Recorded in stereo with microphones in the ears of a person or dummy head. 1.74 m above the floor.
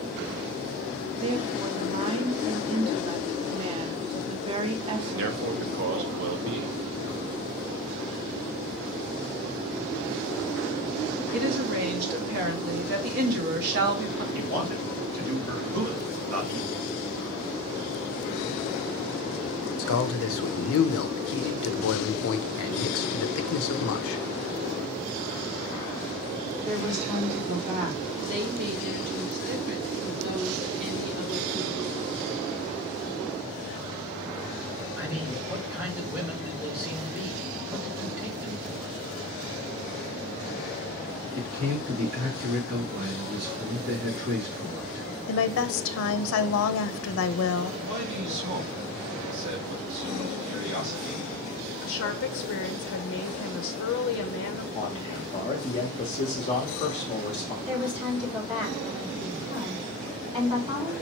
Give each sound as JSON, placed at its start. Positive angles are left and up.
{"t": 1.2, "sound": "a woman speaking", "side_deg": -30, "distance_m": 0.8}
{"t": 5.0, "sound": "a man speaking", "side_deg": -70, "distance_m": 0.9}
{"t": 11.3, "sound": "a woman speaking", "side_deg": -55, "distance_m": 1.1}
{"t": 14.3, "sound": "a man speaking", "side_deg": -80, "distance_m": 3.0}
{"t": 19.8, "sound": "a man speaking", "side_deg": 70, "distance_m": 0.6}
{"t": 26.6, "sound": "a woman speaking", "side_deg": -35, "distance_m": 2.5}
{"t": 28.2, "sound": "a woman speaking", "side_deg": -80, "distance_m": 3.5}
{"t": 35.0, "sound": "a man speaking", "side_deg": -15, "distance_m": 1.9}
{"t": 41.4, "sound": "a man speaking", "side_deg": -55, "distance_m": 3.0}
{"t": 45.3, "sound": "a woman speaking", "side_deg": 70, "distance_m": 0.7}
{"t": 47.8, "sound": "a man speaking", "side_deg": -70, "distance_m": 2.5}
{"t": 51.8, "sound": "a woman speaking", "side_deg": 55, "distance_m": 0.7}
{"t": 54.7, "sound": "a man speaking", "side_deg": 35, "distance_m": 1.0}
{"t": 57.6, "sound": "a woman speaking", "side_deg": -30, "distance_m": 1.9}